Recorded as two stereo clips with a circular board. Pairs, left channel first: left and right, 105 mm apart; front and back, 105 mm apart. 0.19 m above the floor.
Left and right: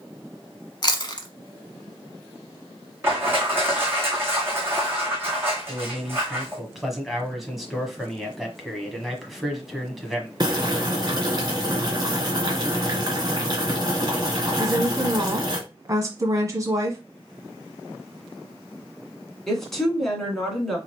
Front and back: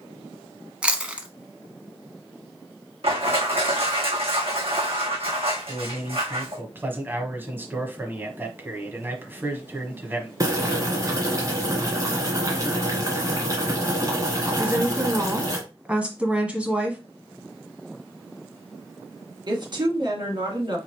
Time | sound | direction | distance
0.8 | chewing | 105° left | 0.9 m
3.0 | crushing | 160° right | 2.5 m
5.7 | a man speaking | 175° right | 1.2 m
10.4 | boiling | 130° right | 2.5 m
14.6 | a woman speaking | 110° right | 1.2 m
19.5 | a woman speaking | 175° left | 2 m